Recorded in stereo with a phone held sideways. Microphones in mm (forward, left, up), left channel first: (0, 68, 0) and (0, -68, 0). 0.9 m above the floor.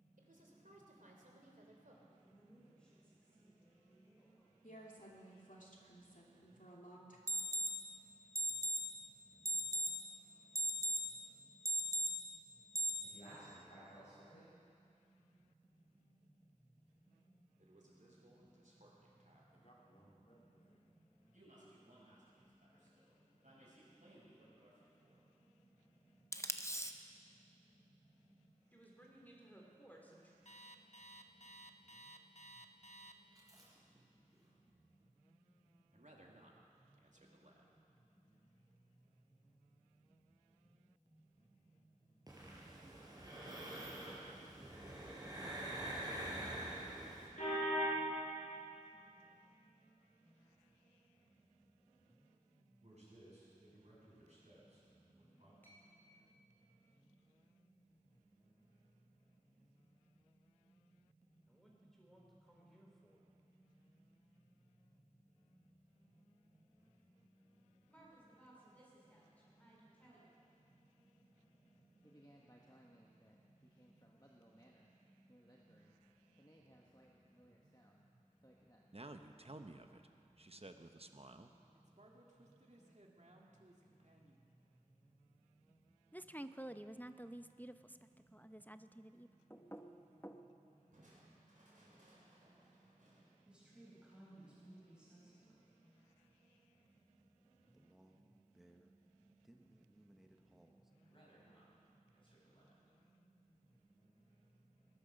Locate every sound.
0.2 s a woman speaking: 80° right, 3 m
2.0 s a woman speaking: 5° left (ahead or behind), 5 m
4.6 s a woman speaking: 75° left (ahead or behind), 2.5 m
7.3 s an alarm: 20° right (ahead or behind), 1.4 m
13.0 s a man speaking: 55° left (ahead or behind), 6 m
17.6 s a man speaking: 65° right (ahead or behind), 3.5 m
19.5 s a man speaking: 55° left (ahead or behind), 3 m
21.3 s a man speaking: 70° right (ahead or behind), 6 m
26.3 s tape being pulled: 20° left (ahead or behind), 0.7 m
28.7 s a woman speaking: 10° left (ahead or behind), 3 m
30.4 s an alarm clock: 55° left (ahead or behind), 0.9 m
33.3 s chewing: 25° right (ahead or behind), 4 m
35.9 s a man speaking: 65° right (ahead or behind), 2 m
42.3 s breathing: 30° right (ahead or behind), 4.5 m
47.4 s a car horn: 60° left (ahead or behind), 8 m
52.8 s a man speaking: 55° right (ahead or behind), 7 m
55.6 s a clink: 15° left (ahead or behind), 3 m
61.5 s a man speaking: centre (ahead or behind), 4 m
67.9 s a woman speaking: 10° left (ahead or behind), 4 m
72.0 s a man speaking: 25° left (ahead or behind), 1.1 m
78.9 s a man speaking: 50° right (ahead or behind), 0.8 m
81.7 s a man speaking: 55° right (ahead or behind), 2 m
86.1 s a woman speaking: 10° left (ahead or behind), 0.5 m
89.5 s knocking: 15° left (ahead or behind), 0.7 m
90.9 s crushing: 75° right (ahead or behind), 4.5 m
93.5 s a woman speaking: 5° right (ahead or behind), 4.5 m
97.7 s a man speaking: 5° right (ahead or behind), 1.2 m
101.0 s a man speaking: 40° left (ahead or behind), 6.5 m